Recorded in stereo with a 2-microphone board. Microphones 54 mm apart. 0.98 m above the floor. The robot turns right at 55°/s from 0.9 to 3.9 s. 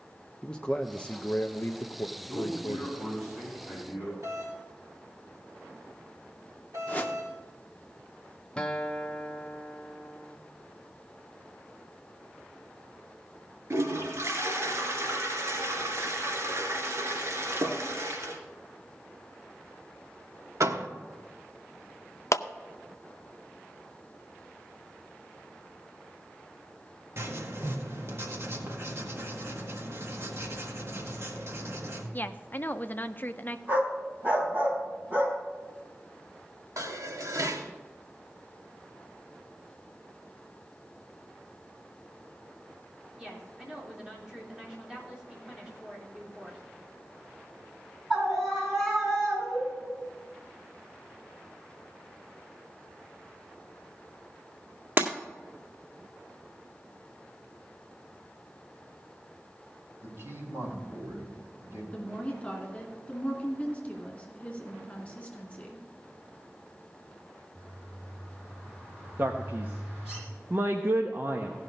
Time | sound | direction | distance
0.4 | a man speaking | 15° left | 0.5 m
2.3 | a man speaking | 125° right | 6 m
4.2 | a doorbell | 75° right (ahead or behind) | 4.5 m
6.9 | a whoosh | 25° left (ahead or behind) | 0.9 m
8.6 | a guitar | 15° left (ahead or behind) | 0.7 m
13.7 | a toilet flushing | 60° right (ahead or behind) | 2.5 m
20.6 | a door slam | 70° right (ahead or behind) | 1.1 m
22.3 | a clap | 65° left (ahead or behind) | 0.6 m
27.2 | writing | 55° right (ahead or behind) | 1.8 m
32.1 | a woman speaking | 35° left (ahead or behind) | 0.6 m
33.7 | a dog barking | 35° right (ahead or behind) | 3.5 m
36.8 | dishes clattering | 85° right | 1.2 m
43.2 | a woman speaking | 15° right (ahead or behind) | 3.5 m
48.1 | a scream | 5° right (ahead or behind) | 4.5 m
55.0 | breaking glass | 35° right (ahead or behind) | 1.6 m
60.0 | a man speaking | 55° right (ahead or behind) | 4.5 m
61.9 | a woman speaking | 20° left (ahead or behind) | 2.5 m
67.5 | a bird | 10° right (ahead or behind) | 6.5 m
69.2 | a man speaking | 45° right (ahead or behind) | 0.9 m